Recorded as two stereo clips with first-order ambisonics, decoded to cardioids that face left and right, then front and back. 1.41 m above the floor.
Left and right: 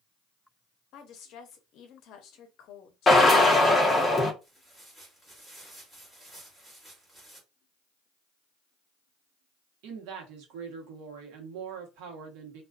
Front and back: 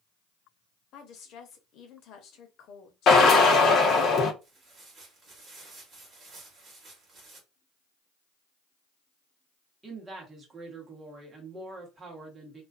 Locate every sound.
0.9 s a woman speaking: 45° left, 0.6 m
3.1 s a drill: 20° left, 0.6 m
4.4 s tearing paper: 170° right, 1.2 m
9.8 s a woman speaking: 105° right, 1.0 m